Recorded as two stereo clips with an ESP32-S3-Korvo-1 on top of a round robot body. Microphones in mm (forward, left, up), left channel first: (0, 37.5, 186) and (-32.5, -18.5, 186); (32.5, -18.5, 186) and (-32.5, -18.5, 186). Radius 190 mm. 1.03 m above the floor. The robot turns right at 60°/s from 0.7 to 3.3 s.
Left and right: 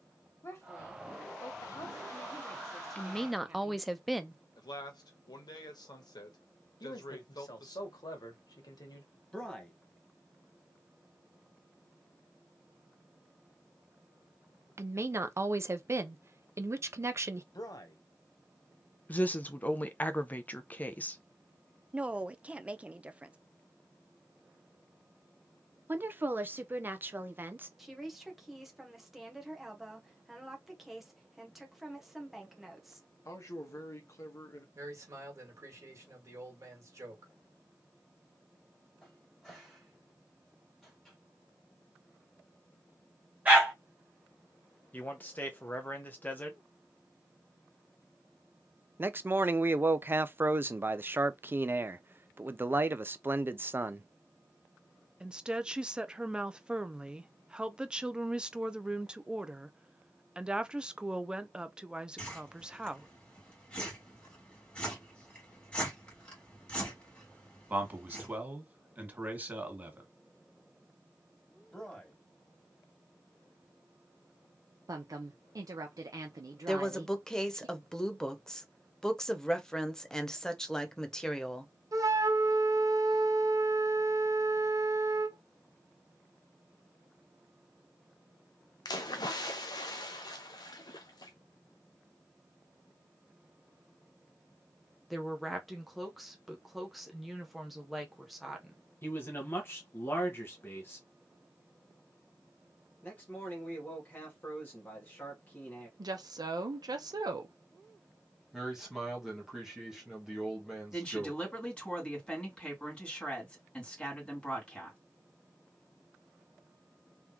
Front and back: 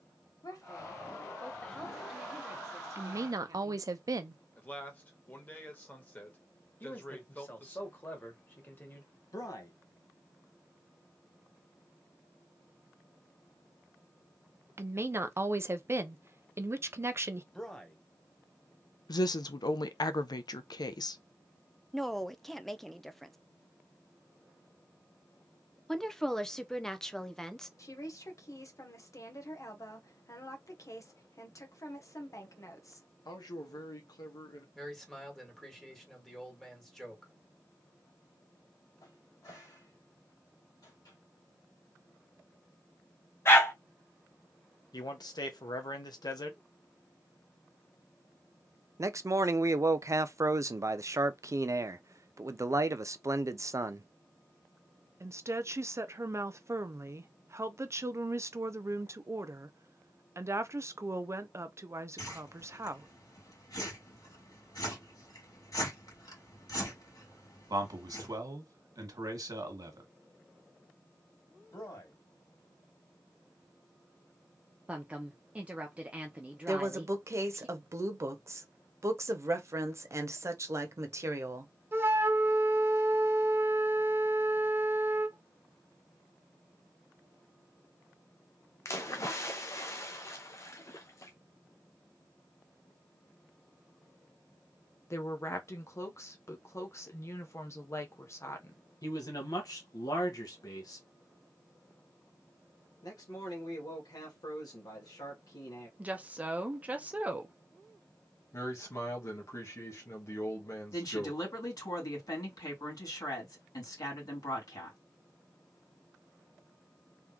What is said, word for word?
He may not always have been. At last, one day at sunset, Desiree felt the... so clever, she continued. Bright. And may not always have been, in which connection... Bright. Resistance would only aggravate your case. No, it can't make any difference. Wonderful or supernatural event. She reached her keys from the stand at her elbow, unlocked the case, and took from it some banknotes. Anjou very clever and... Mary smiled in appreciation of the old man's joke. You want to stay forever in this desert? Next morning we awoke half frozen by the sharp, keen air, but with the light of a splendid sun. Instead she set her mouth firmly, helped the children restore the room to order, and after school went up to Isaac Cropper's house. Wampa was twelve and Teresa eleven. Right. Bunkum, interrupted Anthony dryly. There was a bookcase of blue books, books of reference and such like material. They were wrapped in cloaks, but cloaks and uniforms alike were satin. He was in a much larger space. Next morning we awoke half frozen by the sharp, keen air. Just so, just so. Mary smiled in appreciation of the old man's Then joke. She deliberately tore the offending paper into shreds and scattered them broadcast.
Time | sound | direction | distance
0.4 | a woman speaking | 20° left | 1.4 m
3.0 | a woman speaking | 130° left | 0.5 m
4.6 | a man speaking | 65° left | 1.3 m
6.8 | a man speaking | 60° left | 1.6 m
9.3 | a man speaking | 20° right | 1.6 m
14.8 | a woman speaking | 150° right | 0.8 m
17.5 | a man speaking | 85° left | 1.2 m
19.1 | a woman speaking | 5° right | 0.5 m
21.9 | a woman speaking | 80° right | 0.7 m
25.9 | a woman speaking | 80° right | 0.9 m
27.8 | a woman speaking | 35° right | 1.4 m
33.2 | a man speaking | 15° left | 1.5 m
34.8 | a man speaking | 80° right | 2.5 m
39.0 | a cupboard door | 25° right | 2 m
43.5 | a dog barking | 50° right | 1.0 m
44.9 | a man speaking | 5° right | 1.2 m
49.0 | a man speaking | 170° right | 0.7 m
55.2 | a woman speaking | 165° left | 0.8 m
62.2 | a whoosh | 15° right | 3 m
67.7 | a man speaking | straight behind | 1.8 m
71.7 | a man speaking | 15° right | 2.5 m
74.9 | a woman speaking | 110° right | 0.9 m
76.7 | a woman speaking | 140° left | 0.9 m
81.9 | a flute | 130° right | 1.0 m
88.8 | a splash | 45° left | 0.6 m
95.1 | a woman speaking | 30° right | 1.1 m
99.0 | a man speaking | 5° left | 1.5 m
103.0 | a man speaking | 10° right | 1.7 m
106.0 | a woman speaking | 110° right | 1.1 m
108.5 | a man speaking | 35° right | 1.7 m
110.9 | a woman speaking | 15° right | 3 m